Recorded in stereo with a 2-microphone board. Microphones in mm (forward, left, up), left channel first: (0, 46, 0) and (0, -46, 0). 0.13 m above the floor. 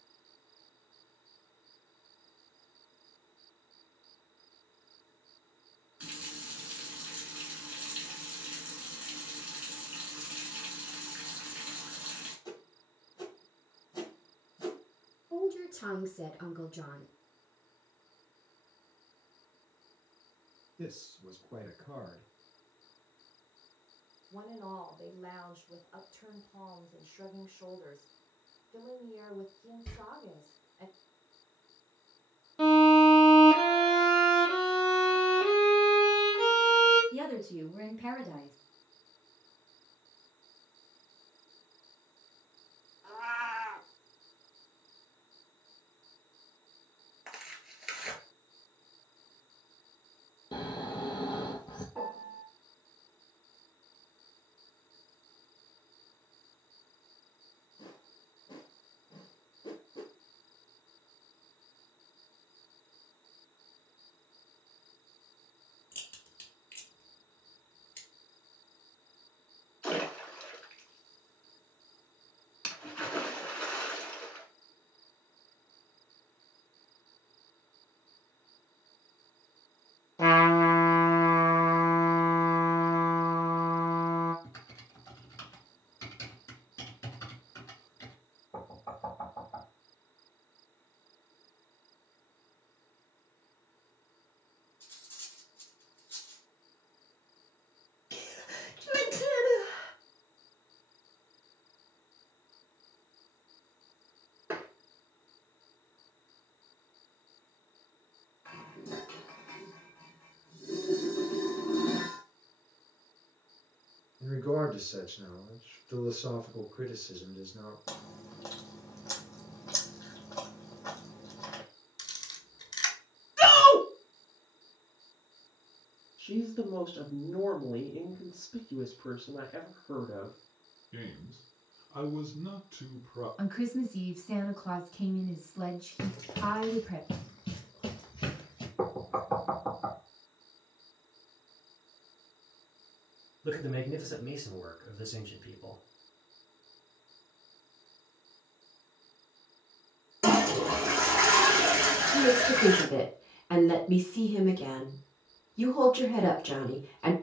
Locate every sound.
6.0 s a running tap: 15° right (ahead or behind), 0.9 m
12.4 s a whoosh: 55° left (ahead or behind), 1.3 m
15.3 s a woman speaking: 5° left (ahead or behind), 1.6 m
20.8 s a man speaking: 15° right (ahead or behind), 1.1 m
24.3 s a woman speaking: 25° right (ahead or behind), 1.4 m
29.9 s a door slam: centre (ahead or behind), 1.6 m
32.6 s a violin: 5° left (ahead or behind), 1.0 m
37.1 s a woman speaking: centre (ahead or behind), 2.0 m
43.0 s a cat meowing: 5° right (ahead or behind), 0.5 m
47.3 s tearing paper: 5° right (ahead or behind), 0.8 m
50.5 s snoring: 65° left (ahead or behind), 0.6 m
52.0 s a piano: 15° right (ahead or behind), 1.5 m
57.8 s a whoosh: 60° left (ahead or behind), 0.7 m
65.9 s a crack: 25° left (ahead or behind), 1.1 m
69.8 s a splash: 15° left (ahead or behind), 0.9 m
80.2 s a trumpet: 40° left (ahead or behind), 0.7 m
84.4 s typing on a keyboard: 35° left (ahead or behind), 1.2 m
88.5 s knocking: 45° left (ahead or behind), 1.4 m
94.8 s cutlery clinking: 25° left (ahead or behind), 1.1 m
98.1 s a sneeze: 35° left (ahead or behind), 1.8 m
104.5 s tapping: 25° right (ahead or behind), 0.8 m
108.5 s dishes clattering: 25° left (ahead or behind), 0.8 m
114.2 s a man speaking: 15° right (ahead or behind), 1.7 m
117.9 s chewing: 35° left (ahead or behind), 0.8 m
122.0 s a camera shutter: 55° left (ahead or behind), 0.5 m
123.4 s a shout: 15° left (ahead or behind), 1.2 m
126.2 s a woman speaking: 35° left (ahead or behind), 1.5 m
130.9 s a man speaking: 30° right (ahead or behind), 1.8 m
133.4 s a woman speaking: 10° left (ahead or behind), 1.1 m
136.0 s running footsteps: 30° left (ahead or behind), 0.7 m; by 138.7 s 65° left (ahead or behind), 1.3 m
138.8 s knocking: 5° left (ahead or behind), 1.5 m
143.4 s a man speaking: 30° right (ahead or behind), 1.4 m
150.2 s a toilet flushing: 30° right (ahead or behind), 1.0 m
152.1 s a woman speaking: 20° left (ahead or behind), 1.2 m